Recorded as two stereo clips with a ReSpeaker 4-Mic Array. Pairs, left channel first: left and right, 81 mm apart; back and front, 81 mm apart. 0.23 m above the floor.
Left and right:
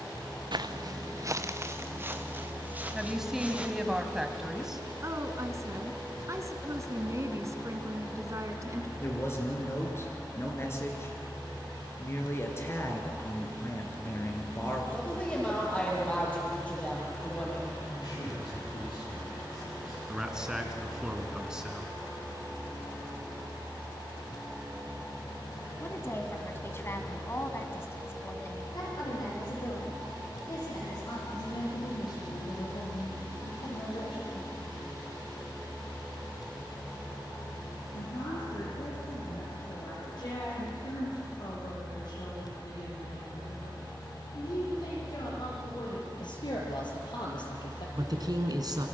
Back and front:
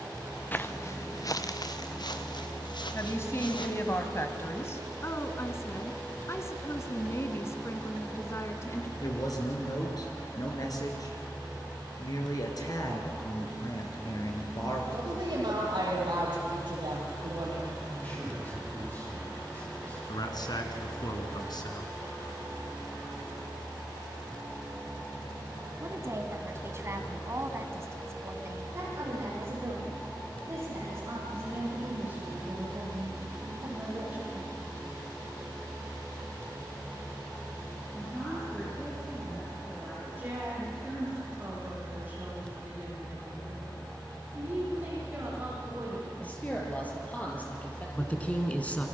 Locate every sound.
0.5 s footsteps: 115° right, 0.8 m; by 3.7 s 165° right, 2.5 m
2.9 s a woman speaking: 170° right, 1.6 m
5.0 s a woman speaking: 130° right, 1.9 m
9.0 s a man speaking: 145° left, 3.5 m
14.9 s a woman speaking: 15° left, 7.5 m
17.9 s a man speaking: 110° left, 8 m
20.1 s a man speaking: 170° right, 2.5 m
25.8 s a woman speaking: 40° left, 2 m
28.7 s a woman speaking: 55° left, 8.5 m
31.3 s a woman speaking: 65° left, 9.5 m
37.9 s a woman speaking: 100° left, 4.5 m
40.2 s a woman speaking: 65° left, 9.5 m
46.2 s a man speaking: 110° left, 5 m
48.0 s a woman speaking: 110° right, 2.5 m